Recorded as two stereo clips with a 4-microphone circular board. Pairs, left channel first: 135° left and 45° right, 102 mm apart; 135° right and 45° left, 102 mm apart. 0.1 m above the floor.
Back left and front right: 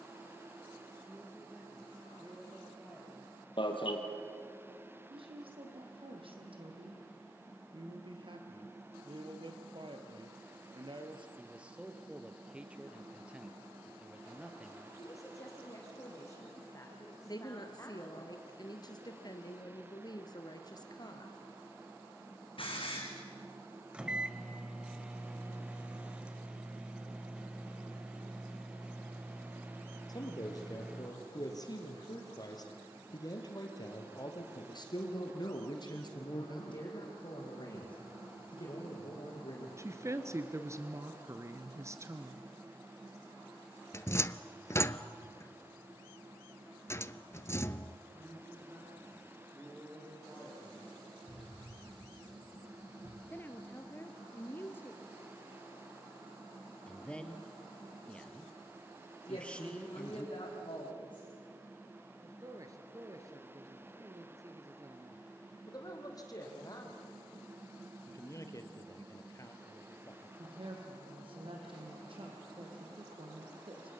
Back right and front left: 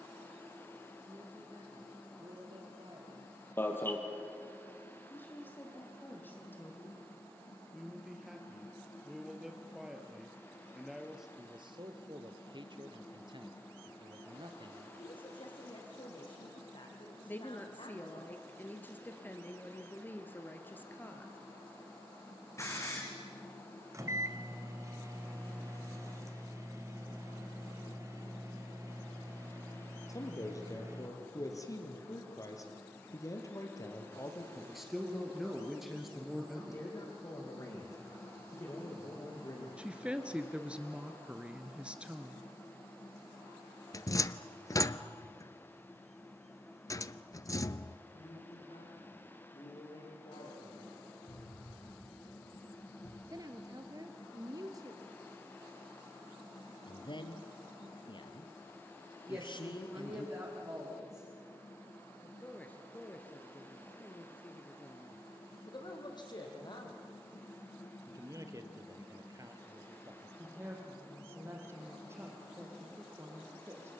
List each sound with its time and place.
1.1 s a man speaking: 25° left, 2.5 m
3.6 s an alarm: 160° left, 2.5 m
5.1 s a woman speaking: 65° right, 4 m
7.7 s a man speaking: 40° right, 2 m
11.4 s a man speaking: 30° left, 1.8 m
15.0 s a woman speaking: 170° right, 5 m
17.3 s a woman speaking: 160° left, 1.9 m
22.6 s a hiss: 165° left, 3.5 m
23.9 s a microwave: 25° left, 1.2 m
30.1 s a man speaking: 175° left, 3 m
34.5 s a man speaking: 130° left, 2.5 m
36.6 s a man speaking: 170° left, 6 m
39.8 s a woman speaking: 25° right, 1.3 m
43.9 s a cupboard door: 175° right, 0.5 m
48.1 s a man speaking: 115° right, 8 m
51.3 s an explosion: 160° right, 3 m
53.3 s a woman speaking: 75° left, 1.8 m
56.9 s a man speaking: 150° right, 1.8 m
59.3 s a woman speaking: 100° left, 5 m
62.2 s a man speaking: 70° right, 1.7 m
65.7 s a man speaking: 175° right, 4 m
68.1 s a man speaking: 90° left, 1.9 m
70.4 s a woman speaking: 20° right, 3.5 m